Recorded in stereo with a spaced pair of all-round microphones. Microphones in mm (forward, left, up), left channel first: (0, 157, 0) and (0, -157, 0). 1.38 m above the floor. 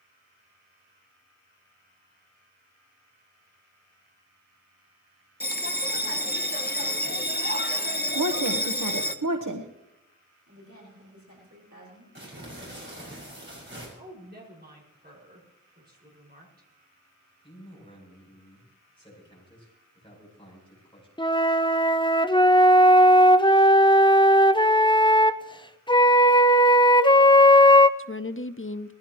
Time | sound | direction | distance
5.4 | a bell | 30° left (ahead or behind) | 0.9 m
8.2 | a woman speaking | 75° right (ahead or behind) | 1.1 m
10.5 | a woman speaking | 60° right (ahead or behind) | 5 m
12.2 | crumpling | 35° right (ahead or behind) | 6.5 m
14.0 | a woman speaking | 30° right (ahead or behind) | 5.5 m
17.4 | a man speaking | 15° left (ahead or behind) | 8 m
21.2 | a flute | 15° left (ahead or behind) | 0.5 m
28.0 | a woman speaking | 40° left (ahead or behind) | 0.6 m